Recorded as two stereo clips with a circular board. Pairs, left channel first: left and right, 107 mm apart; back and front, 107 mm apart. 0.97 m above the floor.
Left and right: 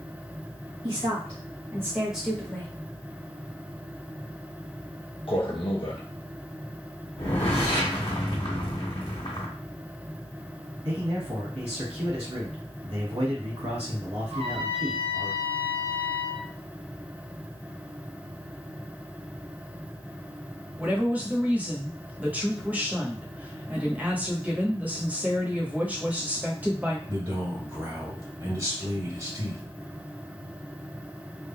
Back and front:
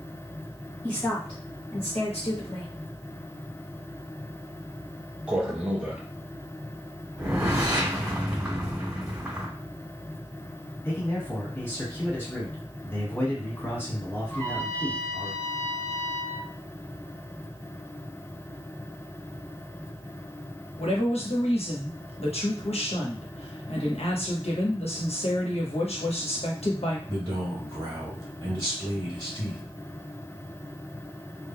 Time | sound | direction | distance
0.8 | a woman speaking | 115° right | 1.6 m
5.3 | a man speaking | 75° left | 0.8 m
7.2 | a whoosh | 80° left | 1.6 m
10.8 | a man speaking | 110° right | 1.8 m
14.3 | a trumpet | 115° right | 0.9 m
20.8 | a woman speaking | 165° right | 1.0 m
27.1 | a man speaking | 50° right | 1.7 m